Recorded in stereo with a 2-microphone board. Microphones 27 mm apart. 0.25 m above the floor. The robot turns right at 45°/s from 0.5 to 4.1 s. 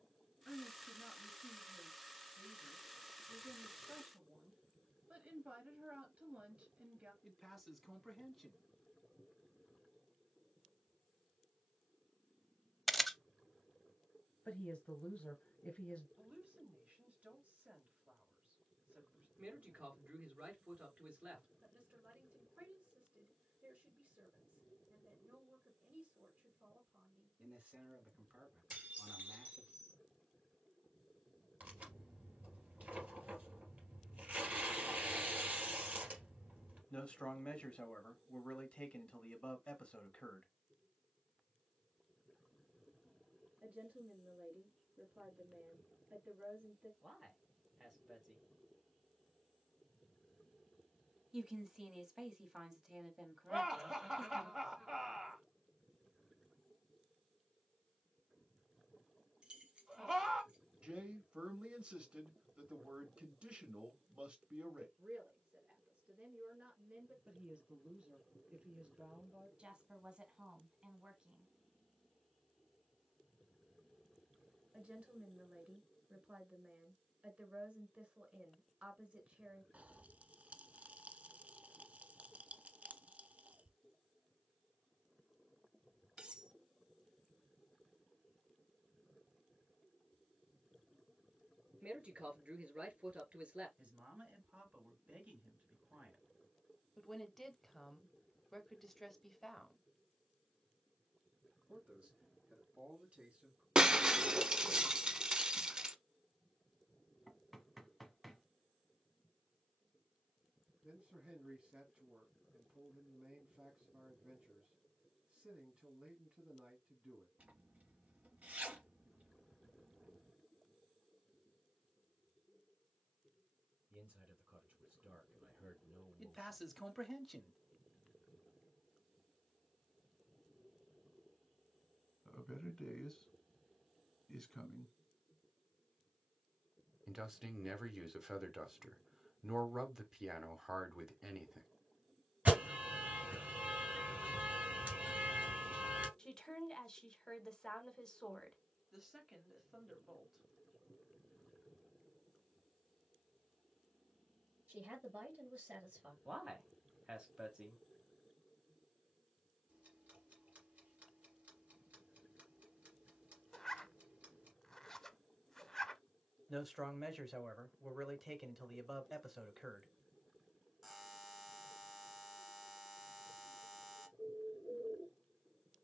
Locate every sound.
0.5 s a woman speaking: 140° left, 3 m; by 7.1 s 60° right, 3 m
7.2 s a man speaking: centre (ahead or behind), 1.8 m
12.9 s a camera shutter: 5° left (ahead or behind), 0.6 m
14.4 s a woman speaking: 40° left (ahead or behind), 1.3 m
16.2 s a woman speaking: 70° right (ahead or behind), 4 m
19.4 s a man speaking: 65° right (ahead or behind), 4 m
21.6 s a woman speaking: 70° right (ahead or behind), 4 m
27.4 s a man speaking: 55° right (ahead or behind), 3 m
28.7 s dishes clattering: 70° right (ahead or behind), 3 m
31.6 s tearing paper: 70° right (ahead or behind), 3 m
36.9 s a man speaking: 40° left (ahead or behind), 1.6 m
43.6 s a woman speaking: 65° right (ahead or behind), 3 m
47.0 s a man speaking: 20° right (ahead or behind), 2 m
51.3 s a woman speaking: 20° right (ahead or behind), 1.7 m
53.5 s laughter: 20° right (ahead or behind), 1.3 m
59.4 s keys jangling: 35° right (ahead or behind), 1.5 m
60.8 s a man speaking: 45° right (ahead or behind), 2.5 m
65.0 s a woman speaking: 70° right (ahead or behind), 3.5 m
67.2 s a woman speaking: 40° right (ahead or behind), 3 m
69.6 s a woman speaking: 35° right (ahead or behind), 1.7 m
74.7 s a woman speaking: 50° right (ahead or behind), 2 m
79.7 s a pop: 55° right (ahead or behind), 0.5 m
86.2 s cutlery clinking: 35° right (ahead or behind), 0.6 m
91.8 s a man speaking: 45° right (ahead or behind), 3.5 m
93.8 s a man speaking: 60° right (ahead or behind), 4 m
97.0 s a woman speaking: 10° left (ahead or behind), 0.9 m
101.7 s a man speaking: 45° right (ahead or behind), 2 m
103.8 s breaking glass: 30° right (ahead or behind), 0.7 m
107.3 s knocking: centre (ahead or behind), 1.2 m
110.8 s a man speaking: 45° right (ahead or behind), 1.7 m
117.4 s a zipper: 70° right (ahead or behind), 3.5 m
123.9 s a man speaking: 80° right, 4 m
126.2 s a man speaking: 5° left (ahead or behind), 1.0 m
132.2 s a man speaking: 10° left (ahead or behind), 1.3 m
137.1 s a man speaking: 15° right (ahead or behind), 1.1 m
142.4 s an alarm: 65° right (ahead or behind), 4.5 m
146.2 s a woman speaking: 25° left (ahead or behind), 1.5 m
148.9 s a woman speaking: 10° right (ahead or behind), 1.5 m
154.7 s a woman speaking: 75° right (ahead or behind), 3.5 m
156.2 s a man speaking: 35° right (ahead or behind), 1.4 m
159.7 s ticking: 75° right (ahead or behind), 4 m
163.5 s a zipper: 20° left (ahead or behind), 0.5 m
166.5 s a man speaking: 5° right (ahead or behind), 0.9 m
170.8 s a buzzer: 10° right (ahead or behind), 1.2 m
174.2 s a bird: 80° right, 4 m